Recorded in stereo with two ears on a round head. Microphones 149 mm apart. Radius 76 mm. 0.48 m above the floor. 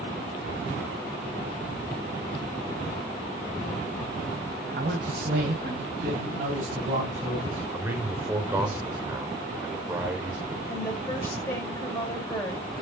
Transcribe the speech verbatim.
I went to sleep and didn't notice the clock closed. I'm reading the four Gospels now, and the varieties. And the first thing from Mother Bird.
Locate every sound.
4.7 s a man speaking: 55° right (ahead or behind), 2 m; by 7.6 s 35° right (ahead or behind), 3 m
7.7 s a man speaking: 10° right (ahead or behind), 1.9 m
10.7 s a woman speaking: 15° left (ahead or behind), 2 m